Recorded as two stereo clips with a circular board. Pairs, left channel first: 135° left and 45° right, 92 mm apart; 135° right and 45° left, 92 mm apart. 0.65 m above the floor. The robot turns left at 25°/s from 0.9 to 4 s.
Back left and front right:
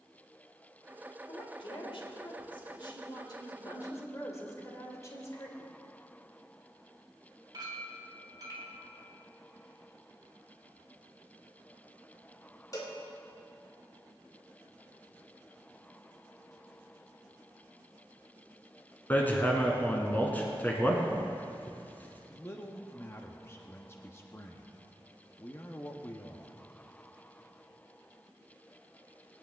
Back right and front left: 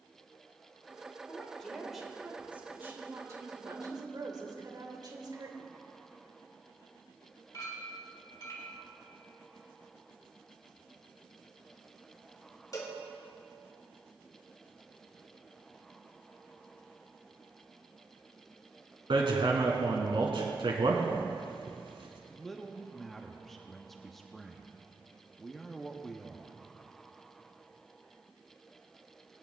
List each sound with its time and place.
1.3 s a woman speaking: 150° left, 2.5 m; by 5.7 s 80° left, 2.5 m
7.5 s a clink: 90° right, 3 m
12.7 s a cowbell: straight behind, 2.5 m
19.1 s hammering: 65° left, 1.8 m
22.3 s a man speaking: 140° left, 0.8 m